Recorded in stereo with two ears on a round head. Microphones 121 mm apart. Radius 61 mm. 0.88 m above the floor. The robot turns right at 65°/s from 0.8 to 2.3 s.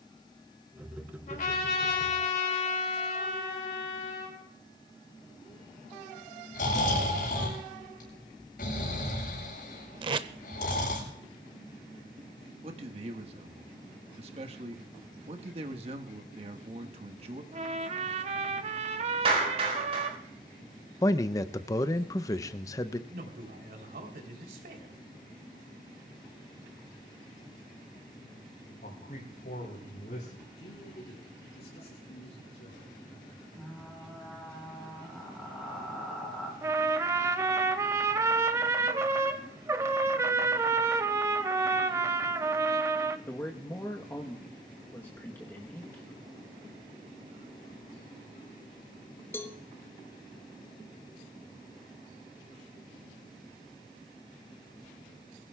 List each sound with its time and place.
1.3 s a trumpet: 60° left, 7 m; by 4.4 s 125° left, 7 m
6.5 s snoring: 70° left (ahead or behind), 8.5 m
10.0 s tape being pulled: 40° right (ahead or behind), 0.7 m
12.6 s a man speaking: 45° right (ahead or behind), 1.4 m
17.5 s a trumpet: 50° right (ahead or behind), 0.8 m
19.2 s a clap: 45° right (ahead or behind), 5 m
21.0 s a man speaking: 25° left (ahead or behind), 0.5 m
23.1 s a man speaking: 75° right (ahead or behind), 3.5 m
28.8 s a man speaking: 80° left, 4.5 m
30.6 s a man speaking: 50° left (ahead or behind), 8 m
33.6 s frying: centre (ahead or behind), 5 m
36.6 s a trumpet: 20° right (ahead or behind), 0.8 m
43.3 s a man speaking: 15° left (ahead or behind), 1.0 m
49.3 s a cowbell: 15° left (ahead or behind), 0.9 m